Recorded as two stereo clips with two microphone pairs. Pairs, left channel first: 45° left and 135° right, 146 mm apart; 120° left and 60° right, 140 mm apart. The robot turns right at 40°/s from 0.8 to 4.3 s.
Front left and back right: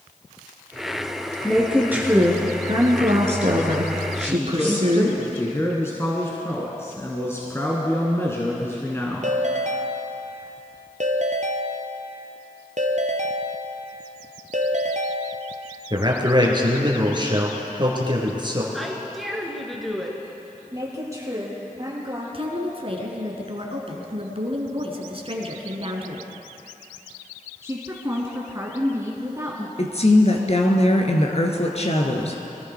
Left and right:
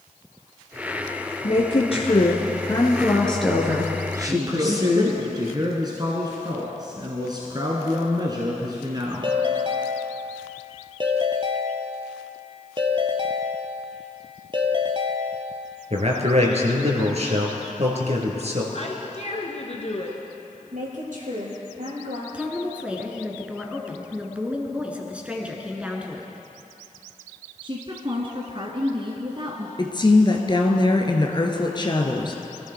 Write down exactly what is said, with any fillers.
Naked truth, unglassed over, she pursued to hear of his father's prowess, and was proud beyond measure of his renown. They wrapped their eggs in a mineral shell, held together with silk. I dare you to do it! Naked truth, unglassed. Ten minutes later, he heard the door open, and the booming voice of the stranger came down to him. She performed her part indeed without me. It seemed that down there in the earthlit shadows,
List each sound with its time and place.
1.4 s a woman speaking: 130° left, 2.5 m; by 5.2 s 115° right, 2.5 m
4.3 s a man speaking: 20° right, 1.6 m
9.2 s a ringtone: 110° right, 1.4 m
15.9 s a man speaking: 85° right, 3 m
18.7 s a woman speaking: 135° left, 2.5 m
20.7 s a woman speaking: 70° right, 4.5 m
22.3 s a woman speaking: 135° right, 2 m
27.6 s a woman speaking: 80° right, 1.5 m
29.8 s a woman speaking: 75° left, 1.9 m